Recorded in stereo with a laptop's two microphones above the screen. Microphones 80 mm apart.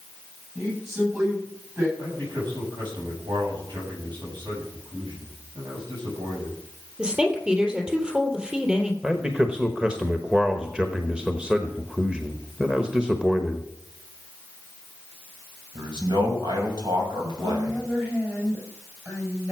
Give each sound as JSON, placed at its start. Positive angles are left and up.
{"t": 0.6, "sound": "a woman speaking", "side_deg": -35, "distance_m": 8.5}
{"t": 2.0, "sound": "a man speaking", "side_deg": -70, "distance_m": 6.5}
{"t": 7.0, "sound": "a woman speaking", "side_deg": -15, "distance_m": 3.0}
{"t": 9.0, "sound": "a man speaking", "side_deg": -15, "distance_m": 1.0}
{"t": 15.8, "sound": "a man speaking", "side_deg": -75, "distance_m": 5.5}
{"t": 17.2, "sound": "a woman speaking", "side_deg": -35, "distance_m": 5.5}